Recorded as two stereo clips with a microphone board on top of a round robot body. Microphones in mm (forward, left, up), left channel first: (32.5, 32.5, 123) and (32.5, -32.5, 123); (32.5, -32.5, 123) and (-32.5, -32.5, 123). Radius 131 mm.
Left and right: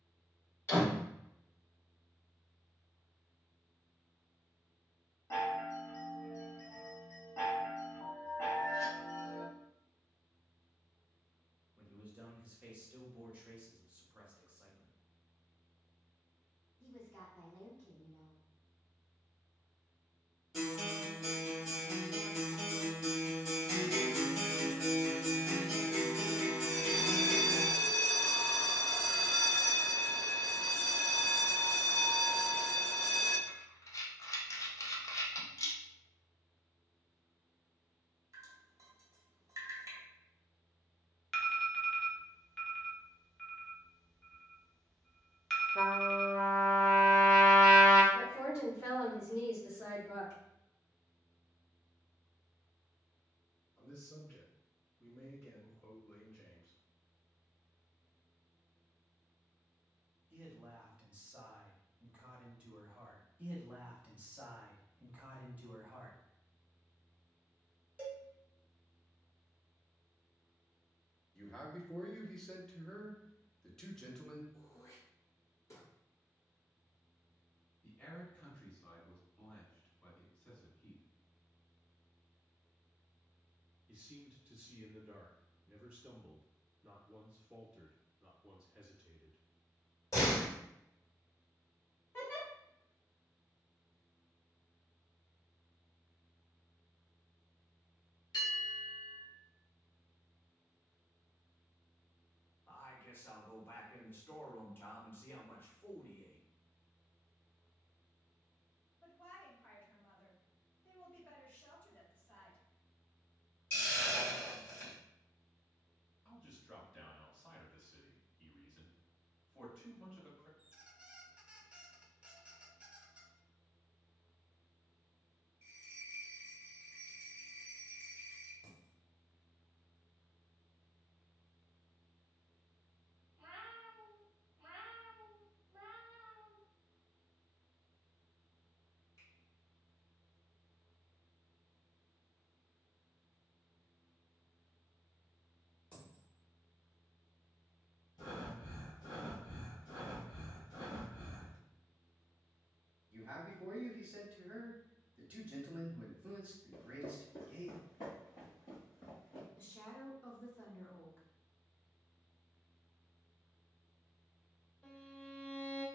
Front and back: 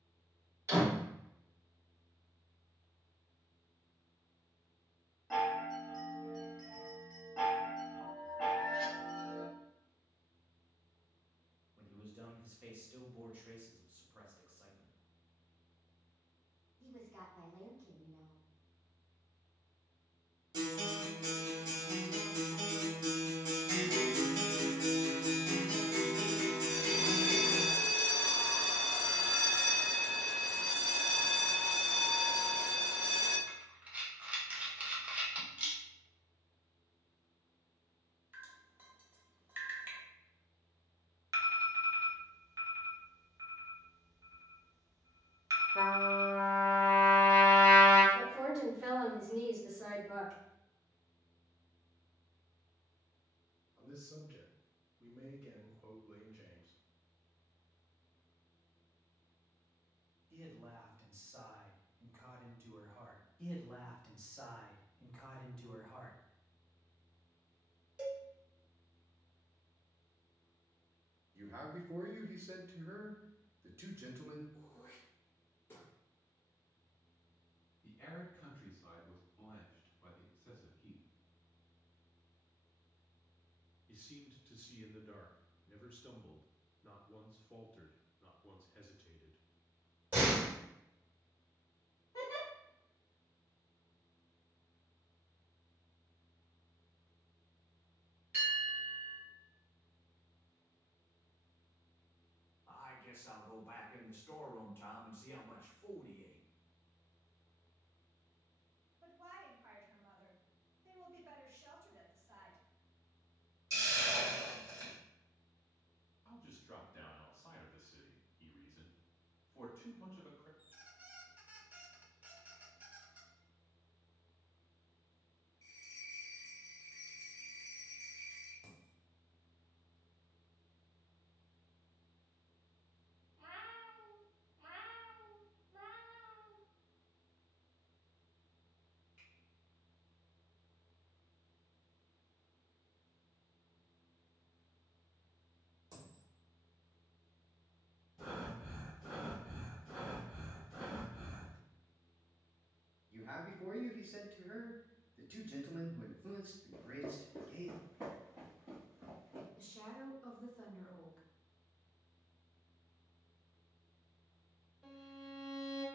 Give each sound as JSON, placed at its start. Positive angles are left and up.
{"t": 0.7, "sound": "a door slam", "azimuth_deg": 135, "distance_m": 1.4}
{"t": 5.3, "sound": "a chime", "azimuth_deg": 85, "distance_m": 1.4}
{"t": 11.8, "sound": "a man speaking", "azimuth_deg": -140, "distance_m": 1.2}
{"t": 16.8, "sound": "a woman speaking", "azimuth_deg": 140, "distance_m": 1.6}
{"t": 20.5, "sound": "a guitar", "azimuth_deg": 180, "distance_m": 0.6}
{"t": 26.7, "sound": "a bell", "azimuth_deg": 90, "distance_m": 0.7}
{"t": 33.5, "sound": "breathing", "azimuth_deg": 115, "distance_m": 0.6}
{"t": 38.3, "sound": "dripping", "azimuth_deg": -120, "distance_m": 0.7}
{"t": 41.3, "sound": "an alarm", "azimuth_deg": 170, "distance_m": 0.7}
{"t": 45.8, "sound": "a trumpet", "azimuth_deg": 110, "distance_m": 1.7}
{"t": 48.1, "sound": "a woman speaking", "azimuth_deg": 110, "distance_m": 1.8}
{"t": 53.8, "sound": "a man speaking", "azimuth_deg": 120, "distance_m": 1.1}
{"t": 60.3, "sound": "a man speaking", "azimuth_deg": -155, "distance_m": 1.1}
{"t": 63.4, "sound": "a man speaking", "azimuth_deg": -65, "distance_m": 1.2}
{"t": 68.0, "sound": "a cowbell", "azimuth_deg": -130, "distance_m": 1.2}
{"t": 71.3, "sound": "a man speaking", "azimuth_deg": 170, "distance_m": 0.9}
{"t": 74.5, "sound": "throat clearing", "azimuth_deg": 50, "distance_m": 0.9}
{"t": 77.8, "sound": "a man speaking", "azimuth_deg": 35, "distance_m": 1.6}
{"t": 83.9, "sound": "a man speaking", "azimuth_deg": -30, "distance_m": 1.2}
{"t": 90.1, "sound": "a door slam", "azimuth_deg": 120, "distance_m": 1.9}
{"t": 92.1, "sound": "a giggle", "azimuth_deg": 35, "distance_m": 0.6}
{"t": 98.3, "sound": "a bell", "azimuth_deg": 115, "distance_m": 1.8}
{"t": 102.7, "sound": "a man speaking", "azimuth_deg": 40, "distance_m": 1.0}
{"t": 109.0, "sound": "a woman speaking", "azimuth_deg": 145, "distance_m": 1.1}
{"t": 113.7, "sound": "a hiss", "azimuth_deg": 140, "distance_m": 1.9}
{"t": 116.2, "sound": "a man speaking", "azimuth_deg": 0, "distance_m": 1.1}
{"t": 120.6, "sound": "a squeak", "azimuth_deg": -145, "distance_m": 0.6}
{"t": 125.6, "sound": "a bell", "azimuth_deg": -35, "distance_m": 0.6}
{"t": 128.6, "sound": "a dropped coin", "azimuth_deg": -100, "distance_m": 0.6}
{"t": 133.4, "sound": "a cat meowing", "azimuth_deg": -165, "distance_m": 0.9}
{"t": 139.2, "sound": "a finger snap", "azimuth_deg": 115, "distance_m": 1.5}
{"t": 145.9, "sound": "a dropped coin", "azimuth_deg": 160, "distance_m": 0.9}
{"t": 148.2, "sound": "breathing", "azimuth_deg": 90, "distance_m": 1.1}
{"t": 153.1, "sound": "a man speaking", "azimuth_deg": -140, "distance_m": 1.2}
{"t": 156.7, "sound": "footsteps", "azimuth_deg": 30, "distance_m": 0.5}
{"t": 159.6, "sound": "a woman speaking", "azimuth_deg": 60, "distance_m": 1.2}
{"t": 164.8, "sound": "a violin", "azimuth_deg": 110, "distance_m": 1.0}